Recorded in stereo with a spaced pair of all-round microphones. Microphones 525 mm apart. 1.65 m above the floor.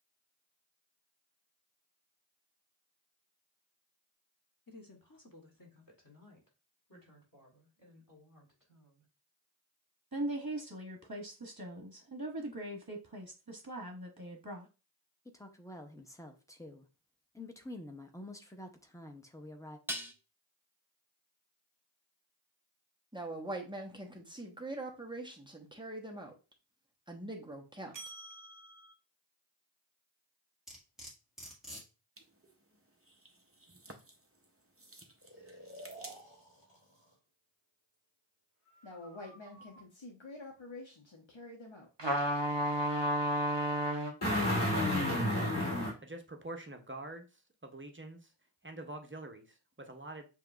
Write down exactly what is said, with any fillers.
It is impossible to think of it tonight, returned Barbara in an alarmed tone. Then they hastily replaced the stones, and over the grave they placed the slab that they had brought. He talked well himself, too. In between them I almost forgot the time till we arrived. Now a white man can conceive great operations and carry them out. A Negro can't. Now a white man can conceive great operations and carry them out. A just proportion of guards, of legions, and of auxiliaries, with allotted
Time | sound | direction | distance
4.7 | a woman speaking | 40° left (ahead or behind) | 1.0 m
10.1 | a woman speaking | 35° right (ahead or behind) | 0.8 m
15.2 | a woman speaking | 5° left (ahead or behind) | 0.6 m
19.9 | dishes clattering | 5° right (ahead or behind) | 0.6 m
23.1 | a woman speaking | 10° right (ahead or behind) | 0.9 m
27.9 | a bell | 40° right (ahead or behind) | 0.6 m
30.7 | cutlery clinking | centre (ahead or behind) | 1.8 m
32.2 | crushing | 25° right (ahead or behind) | 0.7 m
35.2 | snoring | 55° left (ahead or behind) | 3 m
38.8 | a woman speaking | 65° left (ahead or behind) | 0.8 m
42.0 | a trumpet | 55° right (ahead or behind) | 1.1 m
44.2 | a drill | 50° left (ahead or behind) | 3 m
46.0 | a man speaking | 25° right (ahead or behind) | 0.6 m